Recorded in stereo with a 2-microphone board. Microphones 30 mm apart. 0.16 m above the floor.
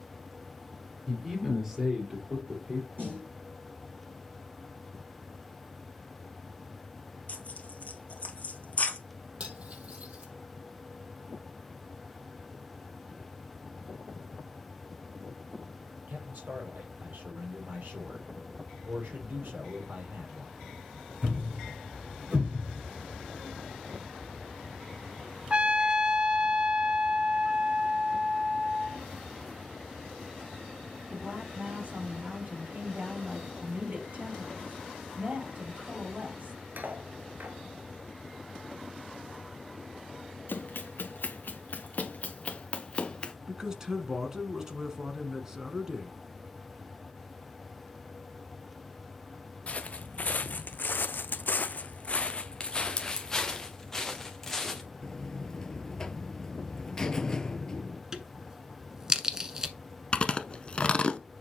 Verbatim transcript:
He even essayed to put the paper. Captain Starlight, I surrendered my sword, or should do so if I had one. Black mass on the mountain came down like comedic tentacles, met and coalesced. Because Ted Barton was to have fought him next Saturday.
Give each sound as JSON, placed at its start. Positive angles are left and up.
{"t": 1.1, "sound": "a man speaking", "side_deg": 0, "distance_m": 3.5}
{"t": 3.0, "sound": "a snare drum", "side_deg": -80, "distance_m": 5.0}
{"t": 7.3, "sound": "tearing paper", "side_deg": 50, "distance_m": 1.7}
{"t": 9.4, "sound": "cutlery clinking", "side_deg": -45, "distance_m": 2.5}
{"t": 16.1, "sound": "a man speaking", "side_deg": -65, "distance_m": 5.0}
{"t": 21.2, "sound": "a thud", "side_deg": -35, "distance_m": 3.0}
{"t": 25.5, "sound": "a trumpet", "side_deg": -30, "distance_m": 0.7}
{"t": 31.1, "sound": "a woman speaking", "side_deg": -50, "distance_m": 4.5}
{"t": 36.8, "sound": "cutlery clinking", "side_deg": -60, "distance_m": 1.3}
{"t": 40.5, "sound": "running footsteps", "side_deg": 85, "distance_m": 1.5}
{"t": 43.5, "sound": "a man speaking", "side_deg": -20, "distance_m": 1.5}
{"t": 49.7, "sound": "footsteps", "side_deg": 40, "distance_m": 1.0}
{"t": 55.0, "sound": "a buzzer", "side_deg": 20, "distance_m": 0.6}
{"t": 58.1, "sound": "a crack", "side_deg": -20, "distance_m": 1.1}
{"t": 60.1, "sound": "chewing", "side_deg": 30, "distance_m": 0.7}